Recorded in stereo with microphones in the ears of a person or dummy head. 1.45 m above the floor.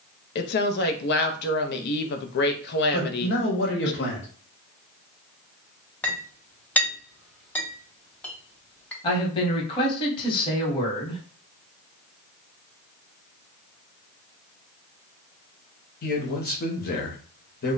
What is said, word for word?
It sounds like laughter on the eve of a great calamity. But now, what are your plans? I have been requested to say a word. He had once been there. There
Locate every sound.
0.3 s a woman speaking: 55° left (ahead or behind), 0.5 m
2.9 s a man speaking: 65° left (ahead or behind), 1.1 m
6.0 s a clink: 5° left (ahead or behind), 0.7 m
9.0 s a man speaking: 25° left (ahead or behind), 1.2 m
16.0 s a man speaking: 50° left (ahead or behind), 0.8 m